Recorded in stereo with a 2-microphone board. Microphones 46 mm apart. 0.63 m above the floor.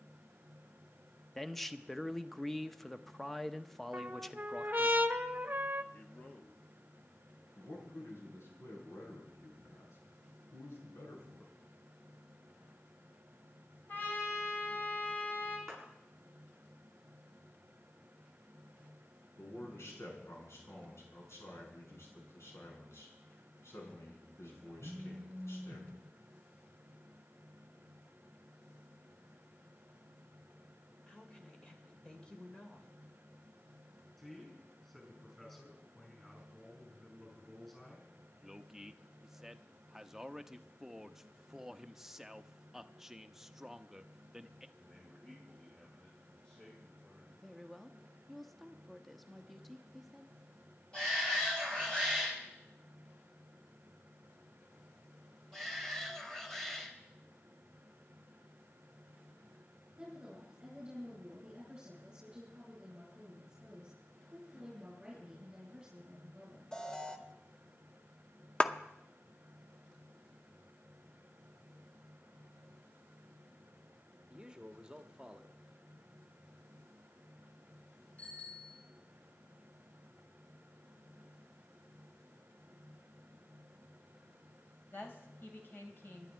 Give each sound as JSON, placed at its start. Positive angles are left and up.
{"t": 1.4, "sound": "a man speaking", "side_deg": 5, "distance_m": 0.6}
{"t": 3.9, "sound": "a trumpet", "side_deg": -40, "distance_m": 0.9}
{"t": 5.9, "sound": "a man speaking", "side_deg": 30, "distance_m": 1.4}
{"t": 7.5, "sound": "a man speaking", "side_deg": 80, "distance_m": 7.0}
{"t": 13.9, "sound": "a trumpet", "side_deg": 40, "distance_m": 4.0}
{"t": 15.7, "sound": "a clap", "side_deg": 10, "distance_m": 6.5}
{"t": 19.4, "sound": "a man speaking", "side_deg": 75, "distance_m": 5.5}
{"t": 24.8, "sound": "a phone buzzing", "side_deg": -30, "distance_m": 1.1}
{"t": 31.1, "sound": "a woman speaking", "side_deg": 20, "distance_m": 2.5}
{"t": 34.2, "sound": "a man speaking", "side_deg": 10, "distance_m": 6.5}
{"t": 38.4, "sound": "a man speaking", "side_deg": -5, "distance_m": 0.7}
{"t": 44.8, "sound": "a man speaking", "side_deg": 15, "distance_m": 2.5}
{"t": 47.4, "sound": "a woman speaking", "side_deg": 5, "distance_m": 0.9}
{"t": 50.9, "sound": "a shout", "side_deg": 20, "distance_m": 4.5}
{"t": 55.5, "sound": "a shout", "side_deg": 5, "distance_m": 3.5}
{"t": 60.0, "sound": "a woman speaking", "side_deg": -20, "distance_m": 4.0}
{"t": 66.7, "sound": "an alarm", "side_deg": 15, "distance_m": 1.4}
{"t": 68.6, "sound": "a clap", "side_deg": 25, "distance_m": 0.7}
{"t": 74.3, "sound": "a man speaking", "side_deg": -20, "distance_m": 1.1}
{"t": 78.2, "sound": "a bicycle bell", "side_deg": 30, "distance_m": 5.0}
{"t": 84.9, "sound": "a woman speaking", "side_deg": 55, "distance_m": 3.0}